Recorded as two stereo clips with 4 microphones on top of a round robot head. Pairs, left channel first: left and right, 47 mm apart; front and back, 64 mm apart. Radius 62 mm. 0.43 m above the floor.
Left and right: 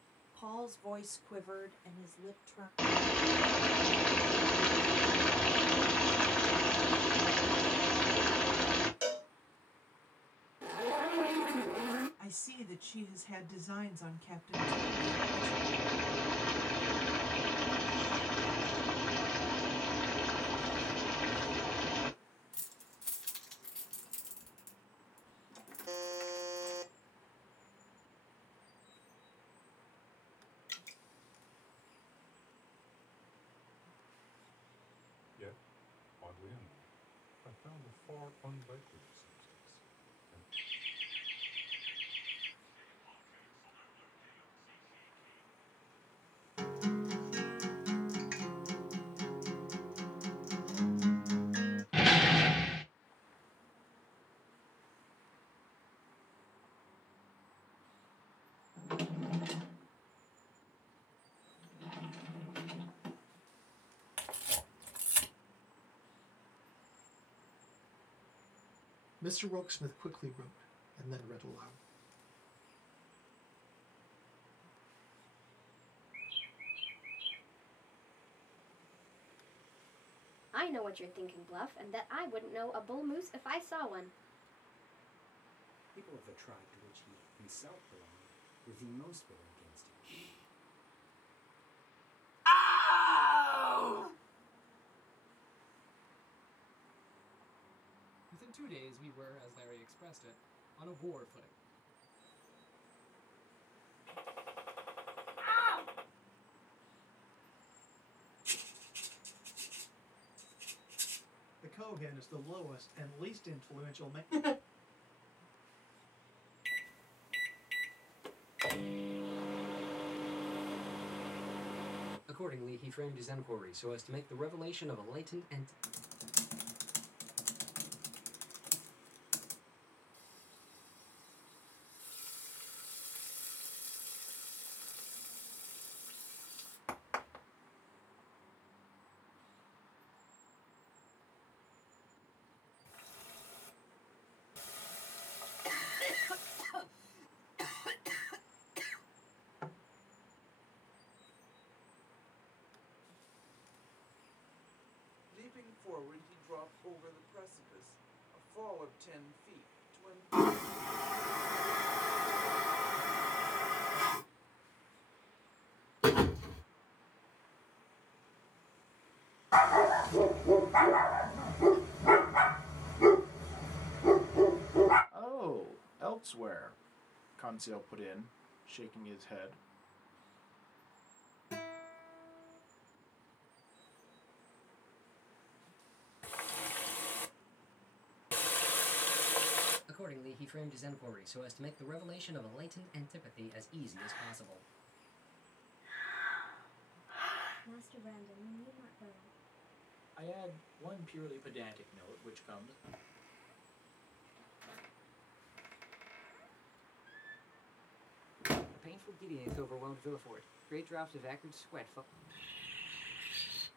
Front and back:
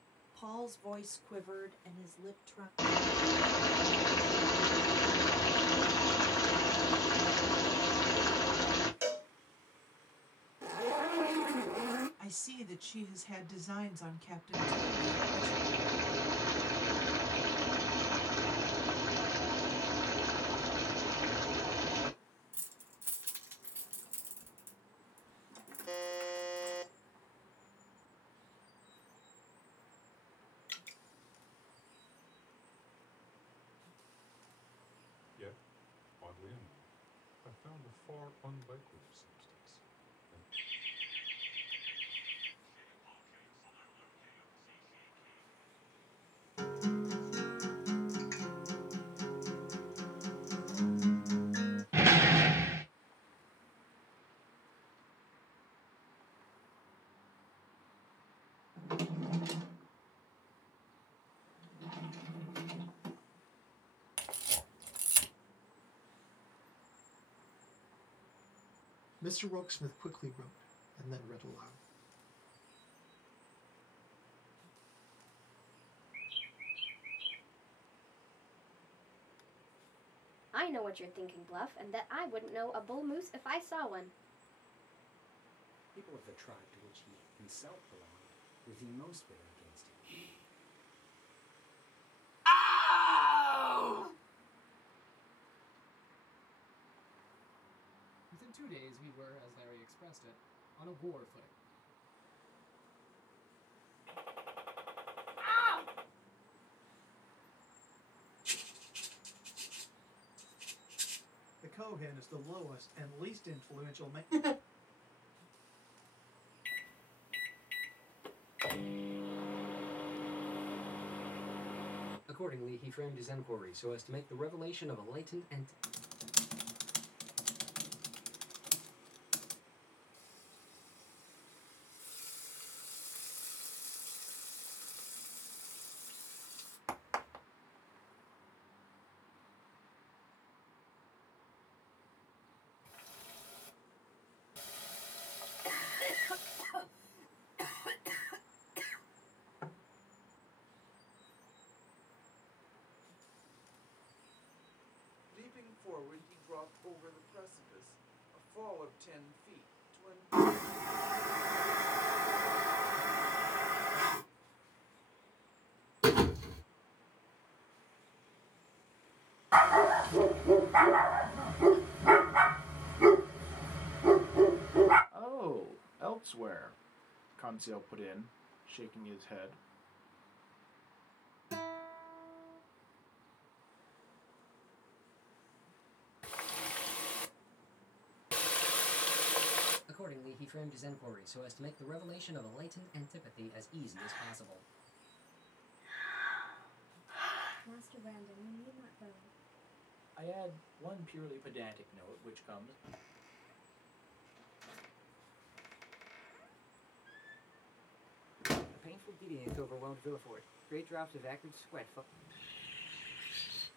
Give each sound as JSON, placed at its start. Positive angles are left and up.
{"t": 0.3, "sound": "a woman speaking", "azimuth_deg": -95, "distance_m": 1.0}
{"t": 2.8, "sound": "boiling", "azimuth_deg": 20, "distance_m": 0.9}
{"t": 9.0, "sound": "a cowbell", "azimuth_deg": -140, "distance_m": 1.1}
{"t": 10.6, "sound": "a zipper", "azimuth_deg": -140, "distance_m": 0.5}
{"t": 12.2, "sound": "a woman speaking", "azimuth_deg": 85, "distance_m": 1.7}
{"t": 14.5, "sound": "boiling", "azimuth_deg": 160, "distance_m": 1.1}
{"t": 22.5, "sound": "keys jangling", "azimuth_deg": 170, "distance_m": 0.7}
{"t": 25.9, "sound": "a buzzer", "azimuth_deg": -70, "distance_m": 0.5}
{"t": 30.7, "sound": "dripping", "azimuth_deg": 60, "distance_m": 0.6}
{"t": 35.4, "sound": "a man speaking", "azimuth_deg": 95, "distance_m": 1.3}
{"t": 40.5, "sound": "laughter", "azimuth_deg": 10, "distance_m": 0.9}
{"t": 42.6, "sound": "whispering", "azimuth_deg": 60, "distance_m": 2.0}
{"t": 46.6, "sound": "a guitar", "azimuth_deg": -25, "distance_m": 1.1}
{"t": 51.9, "sound": "a door slam", "azimuth_deg": -175, "distance_m": 0.6}
{"t": 58.8, "sound": "a drawer", "azimuth_deg": -160, "distance_m": 0.6}
{"t": 64.2, "sound": "a camera shutter", "azimuth_deg": -155, "distance_m": 0.6}
{"t": 69.2, "sound": "a man speaking", "azimuth_deg": -50, "distance_m": 1.2}
{"t": 76.1, "sound": "a bird", "azimuth_deg": -110, "distance_m": 1.4}
{"t": 80.5, "sound": "a woman speaking", "azimuth_deg": -125, "distance_m": 1.0}
{"t": 86.0, "sound": "a man speaking", "azimuth_deg": -115, "distance_m": 0.9}
{"t": 90.0, "sound": "whispering", "azimuth_deg": -175, "distance_m": 0.8}
{"t": 92.5, "sound": "a scream", "azimuth_deg": 75, "distance_m": 1.7}
{"t": 98.3, "sound": "a man speaking", "azimuth_deg": -5, "distance_m": 1.6}
{"t": 104.1, "sound": "a gunshot", "azimuth_deg": 135, "distance_m": 1.6}
{"t": 105.4, "sound": "a shout", "azimuth_deg": 70, "distance_m": 1.4}
{"t": 108.5, "sound": "writing", "azimuth_deg": -105, "distance_m": 0.8}
{"t": 111.6, "sound": "a man speaking", "azimuth_deg": 170, "distance_m": 1.5}
{"t": 114.3, "sound": "a giggle", "azimuth_deg": 150, "distance_m": 1.1}
{"t": 116.7, "sound": "a microwave", "azimuth_deg": -10, "distance_m": 0.5}
{"t": 122.3, "sound": "a man speaking", "azimuth_deg": -30, "distance_m": 1.1}
{"t": 125.8, "sound": "typing on a keyboard", "azimuth_deg": 75, "distance_m": 0.5}
{"t": 130.1, "sound": "frying", "azimuth_deg": 45, "distance_m": 1.0}
{"t": 136.9, "sound": "a crack", "azimuth_deg": 150, "distance_m": 1.1}
{"t": 142.8, "sound": "a running tap", "azimuth_deg": 60, "distance_m": 1.7}
{"t": 145.6, "sound": "a cough", "azimuth_deg": 25, "distance_m": 0.8}
{"t": 149.6, "sound": "knocking", "azimuth_deg": 5, "distance_m": 0.6}
{"t": 155.3, "sound": "a woman speaking", "azimuth_deg": -130, "distance_m": 1.3}
{"t": 160.3, "sound": "a toilet flushing", "azimuth_deg": 180, "distance_m": 1.4}
{"t": 166.0, "sound": "a thud", "azimuth_deg": 160, "distance_m": 1.2}
{"t": 169.5, "sound": "a dog barking", "azimuth_deg": 120, "distance_m": 1.0}
{"t": 175.1, "sound": "a man speaking", "azimuth_deg": 160, "distance_m": 0.8}
{"t": 181.5, "sound": "a guitar", "azimuth_deg": 150, "distance_m": 1.2}
{"t": 186.2, "sound": "a running tap", "azimuth_deg": 60, "distance_m": 0.6}
{"t": 189.9, "sound": "a man speaking", "azimuth_deg": -5, "distance_m": 1.8}
{"t": 194.0, "sound": "breathing", "azimuth_deg": 105, "distance_m": 1.7}
{"t": 197.7, "sound": "a woman speaking", "azimuth_deg": 150, "distance_m": 0.9}
{"t": 200.2, "sound": "a man speaking", "azimuth_deg": 170, "distance_m": 1.1}
{"t": 202.8, "sound": "a door slam", "azimuth_deg": -95, "distance_m": 0.6}
{"t": 208.7, "sound": "a man speaking", "azimuth_deg": -25, "distance_m": 0.9}
{"t": 212.1, "sound": "a bird", "azimuth_deg": -40, "distance_m": 0.9}